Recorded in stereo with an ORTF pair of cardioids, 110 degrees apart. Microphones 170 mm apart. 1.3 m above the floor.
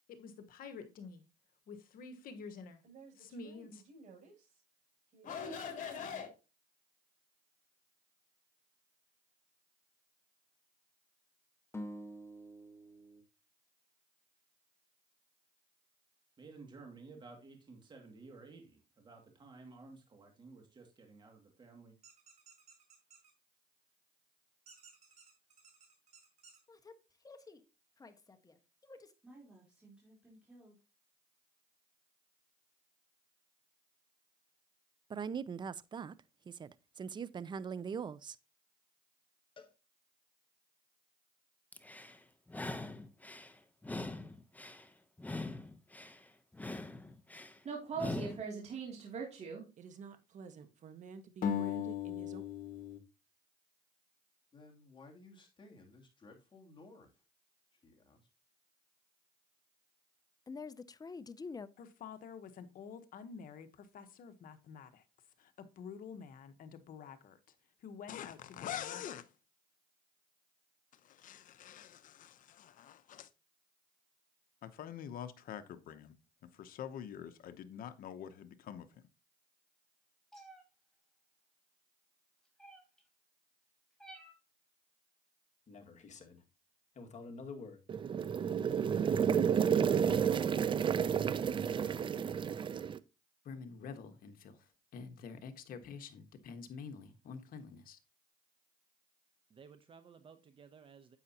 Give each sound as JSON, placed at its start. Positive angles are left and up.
{"t": 0.1, "sound": "a woman speaking", "azimuth_deg": 65, "distance_m": 1.4}
{"t": 2.8, "sound": "a woman speaking", "azimuth_deg": -50, "distance_m": 7.5}
{"t": 5.2, "sound": "a shout", "azimuth_deg": 55, "distance_m": 3.5}
{"t": 11.7, "sound": "a guitar", "azimuth_deg": 15, "distance_m": 1.3}
{"t": 16.4, "sound": "a man speaking", "azimuth_deg": -30, "distance_m": 2.5}
{"t": 22.0, "sound": "a squeak", "azimuth_deg": -45, "distance_m": 3.5}
{"t": 26.7, "sound": "a woman speaking", "azimuth_deg": 20, "distance_m": 1.5}
{"t": 29.2, "sound": "a woman speaking", "azimuth_deg": -5, "distance_m": 4.0}
{"t": 35.1, "sound": "a woman speaking", "azimuth_deg": -30, "distance_m": 0.6}
{"t": 39.6, "sound": "a cowbell", "azimuth_deg": 30, "distance_m": 1.1}
{"t": 41.7, "sound": "breathing", "azimuth_deg": 10, "distance_m": 0.9}
{"t": 47.6, "sound": "a woman speaking", "azimuth_deg": -45, "distance_m": 3.0}
{"t": 49.8, "sound": "a woman speaking", "azimuth_deg": -50, "distance_m": 1.5}
{"t": 51.4, "sound": "a guitar", "azimuth_deg": 65, "distance_m": 1.4}
{"t": 54.5, "sound": "a man speaking", "azimuth_deg": 30, "distance_m": 3.0}
{"t": 60.5, "sound": "a woman speaking", "azimuth_deg": 25, "distance_m": 0.6}
{"t": 61.8, "sound": "a woman speaking", "azimuth_deg": 60, "distance_m": 1.2}
{"t": 68.1, "sound": "a zipper", "azimuth_deg": 60, "distance_m": 0.7}
{"t": 74.6, "sound": "a man speaking", "azimuth_deg": 65, "distance_m": 0.9}
{"t": 80.3, "sound": "a cat meowing", "azimuth_deg": 5, "distance_m": 3.5}
{"t": 85.7, "sound": "a man speaking", "azimuth_deg": 45, "distance_m": 2.0}
{"t": 87.9, "sound": "boiling", "azimuth_deg": -30, "distance_m": 0.5}
{"t": 93.5, "sound": "a man speaking", "azimuth_deg": 65, "distance_m": 1.4}
{"t": 99.5, "sound": "a man speaking", "azimuth_deg": -35, "distance_m": 0.9}